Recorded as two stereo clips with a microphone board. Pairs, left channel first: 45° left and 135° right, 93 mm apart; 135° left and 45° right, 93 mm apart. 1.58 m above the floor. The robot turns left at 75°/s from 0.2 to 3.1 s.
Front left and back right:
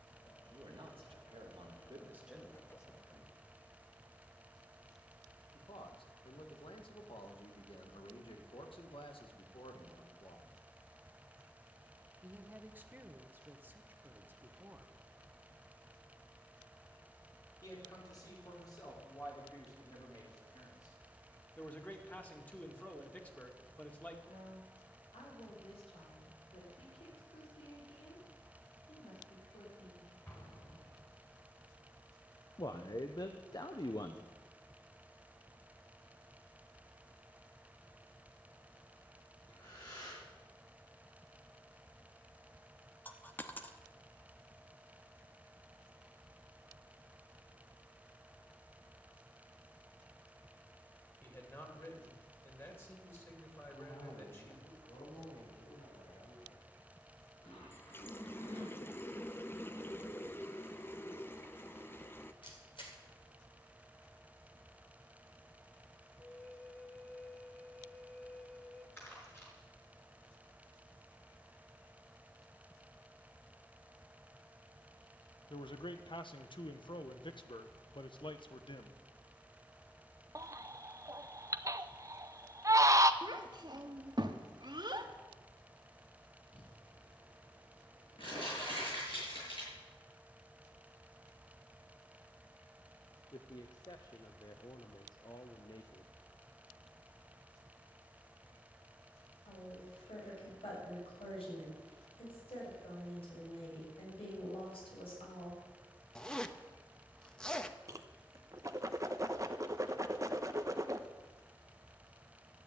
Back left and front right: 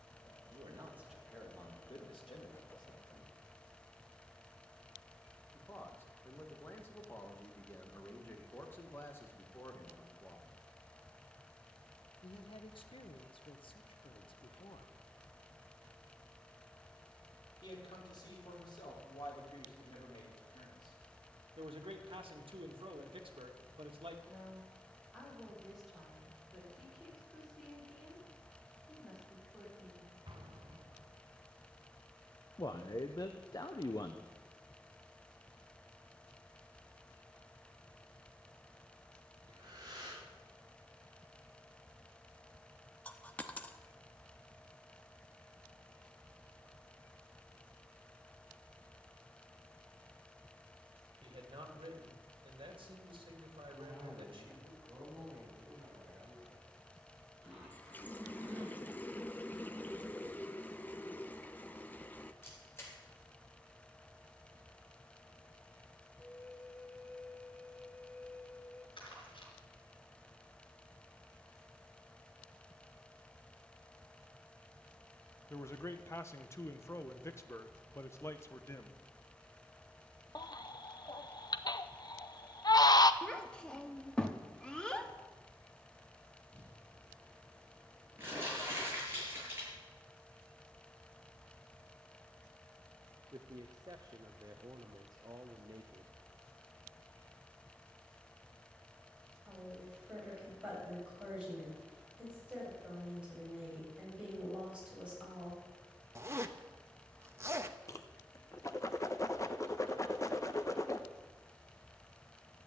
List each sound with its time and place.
0.5 s a man speaking: 80° right, 3 m; by 3.4 s 85° left, 3 m
5.5 s a man speaking: 70° left, 2.0 m
12.2 s a woman speaking: 155° left, 1.3 m
17.6 s a man speaking: 95° left, 4.5 m
21.6 s a man speaking: 25° right, 2 m
24.3 s a woman speaking: 45° left, 5.5 m
30.3 s an explosion: 15° right, 3.5 m
32.6 s a man speaking: 90° left, 0.8 m
39.5 s breathing: straight ahead, 4 m
43.0 s a dropped coin: 85° left, 1.0 m
51.2 s a man speaking: 15° right, 3 m
53.7 s a cough: 35° left, 8 m
57.7 s a running tap: 85° left, 0.6 m
62.4 s a camera shutter: 75° left, 4 m
66.2 s a flute: 100° left, 0.9 m
69.0 s crumpling: 110° left, 5.5 m
75.5 s a man speaking: 75° left, 1.1 m
80.3 s a baby crying: 175° left, 0.7 m
83.2 s a child speaking: 150° right, 1.4 m
86.5 s crumpling: 20° left, 9 m
93.3 s a man speaking: straight ahead, 0.8 m
99.5 s a woman speaking: 35° left, 8 m
106.2 s a zipper: 25° right, 0.9 m
107.9 s a whoosh: straight behind, 0.9 m